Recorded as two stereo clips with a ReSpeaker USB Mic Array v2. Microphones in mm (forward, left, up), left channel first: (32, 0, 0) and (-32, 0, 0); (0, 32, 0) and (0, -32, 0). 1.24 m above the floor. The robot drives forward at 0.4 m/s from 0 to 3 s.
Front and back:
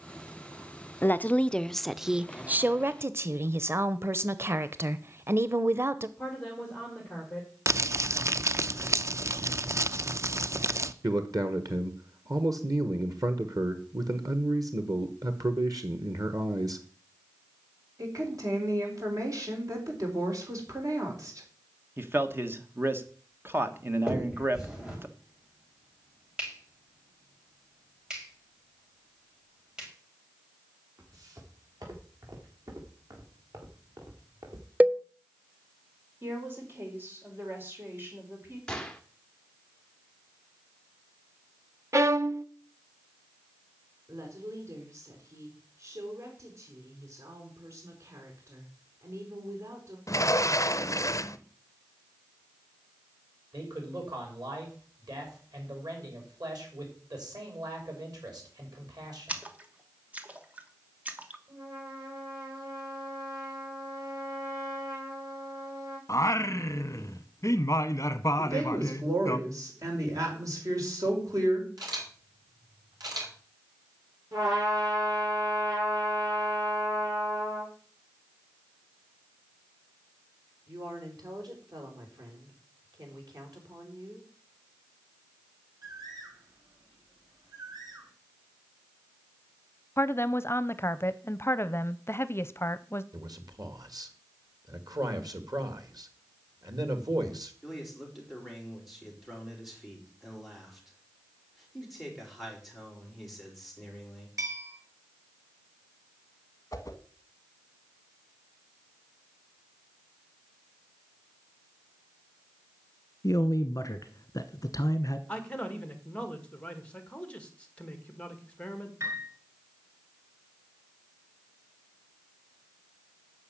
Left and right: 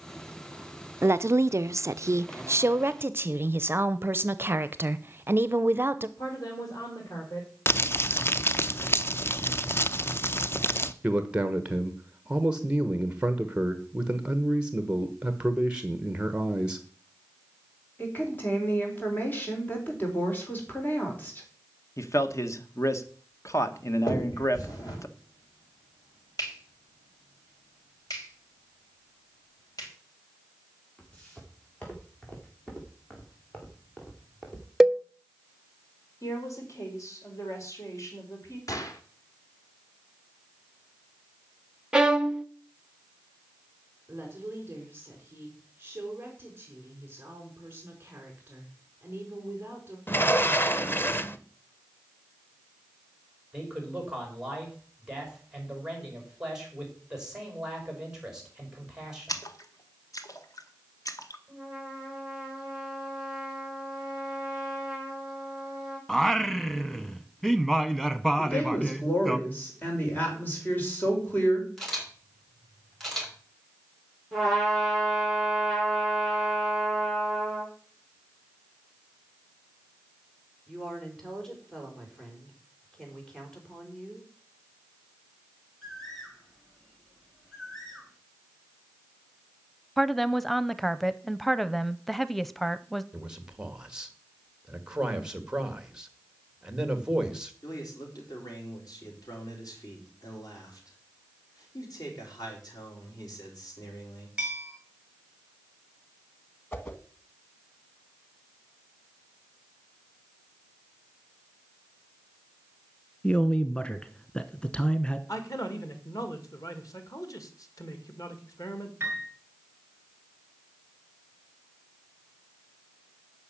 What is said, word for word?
"Let a leader," said he, "show rectitude in his own personal character, and even without the partisan was on the carpet." He looked down at him, almost kneeling in front of her, with an unreasonable approbation in her eyes. "It contained the information that the divorce was pronounced." He felt his wrist caught in an iron grip. Here was a case of the restoration of the people. "Let a leader," said he, "show rectitude in his own personal character, and even without the..." They could look on life, death, and the rending of flesh with the same lack of interest and compassion. Arr! In meiner Badewanne. The day was glorious, and the atmosphere so clear. "You are an intelligent fellow, my friend. Can we count upon you?" Part of them was on the carpet, and part of them, the heaviest part, was... There was a pause, then a cry of surprise, and then a voice. Julius looked at the ring which she had thrown at his feet, and laughed. "You take a high tone," he said sneeringly. He only muttered that the time had... "I cannot even acknowledge the right of psychologists to make hypnotic experiments."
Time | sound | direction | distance
1.0 | a woman speaking | 50° right | 0.6 m
6.2 | a woman speaking | 85° left | 4 m
7.7 | crumpling | 140° left | 0.6 m
11.0 | a man speaking | 165° right | 1.2 m
18.0 | a woman speaking | 150° left | 4 m
22.0 | a man speaking | 125° left | 1.3 m
24.1 | a finger snap | 100° left | 5.5 m
31.0 | footsteps | 160° left | 5 m
34.8 | a cowbell | 160° right | 0.5 m
36.2 | a woman speaking | 125° left | 4.5 m
38.7 | a gunshot | 75° left | 1.3 m
41.9 | a violin | 160° right | 0.7 m
44.1 | a woman speaking | 150° right | 5.5 m
50.1 | a sliding door | 35° left | 0.6 m
53.5 | a man speaking | 170° right | 6 m
59.3 | a splash | 110° left | 1.2 m
61.5 | a trumpet | 170° right | 6 m
66.1 | singing | 5° left | 0.7 m
68.4 | a woman speaking | 150° left | 5.5 m
71.8 | a camera shutter | 175° left | 6 m
74.3 | a trumpet | 175° left | 6 m
80.7 | a woman speaking | 170° left | 5 m
85.8 | a bird | 170° left | 7 m
90.0 | a woman speaking | 5° left | 0.6 m
93.1 | a man speaking | 170° right | 1.9 m
97.6 | a man speaking | 90° left | 5.5 m
104.4 | a bell | 160° right | 2 m
106.7 | a whoosh | 35° left | 1.5 m
113.2 | a man speaking | 20° left | 1.0 m
115.3 | a man speaking | 70° left | 2 m
119.0 | a piano | 145° right | 4.5 m